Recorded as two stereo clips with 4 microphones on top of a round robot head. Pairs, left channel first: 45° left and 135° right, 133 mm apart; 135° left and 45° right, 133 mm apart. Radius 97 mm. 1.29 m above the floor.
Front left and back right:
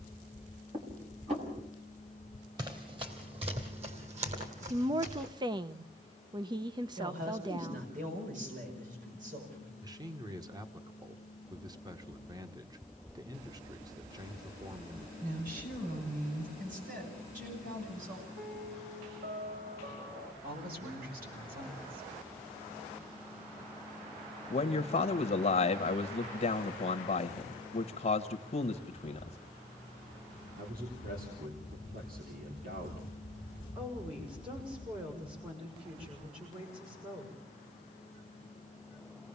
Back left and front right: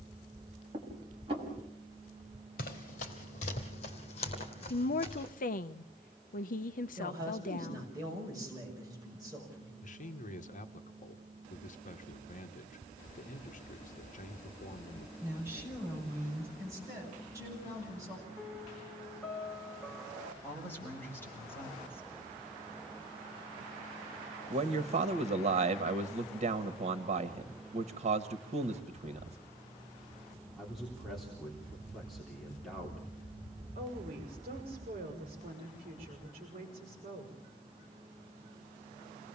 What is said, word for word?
Immortal fame, when he himself fell down. Not the only slave that he consoled. Machinery is applicable, with especial advantage, to industries that change before men. Now Shiro learned instead to guide himself. All of us were interested in science. When your father was alive, I was looked down upon by him, which caused a coolness between us. I was oppressed with perplexity and doubt. Always don't spoil the splendid future which awaits us both.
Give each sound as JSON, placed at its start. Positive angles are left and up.
{"t": 0.7, "sound": "dishes clattering", "azimuth_deg": -95, "distance_m": 5.5}
{"t": 2.6, "sound": "running footsteps", "azimuth_deg": 160, "distance_m": 2.0}
{"t": 4.7, "sound": "a woman speaking", "azimuth_deg": 165, "distance_m": 0.7}
{"t": 7.0, "sound": "a woman speaking", "azimuth_deg": -110, "distance_m": 6.0}
{"t": 9.8, "sound": "a man speaking", "azimuth_deg": 160, "distance_m": 1.5}
{"t": 15.2, "sound": "a woman speaking", "azimuth_deg": -115, "distance_m": 6.5}
{"t": 16.6, "sound": "a woman speaking", "azimuth_deg": -110, "distance_m": 10.0}
{"t": 18.4, "sound": "a piano", "azimuth_deg": -135, "distance_m": 7.0}
{"t": 20.4, "sound": "a woman speaking", "azimuth_deg": -145, "distance_m": 6.5}
{"t": 24.5, "sound": "a man speaking", "azimuth_deg": -5, "distance_m": 1.2}
{"t": 30.6, "sound": "a man speaking", "azimuth_deg": -135, "distance_m": 3.5}
{"t": 33.8, "sound": "a woman speaking", "azimuth_deg": -85, "distance_m": 6.0}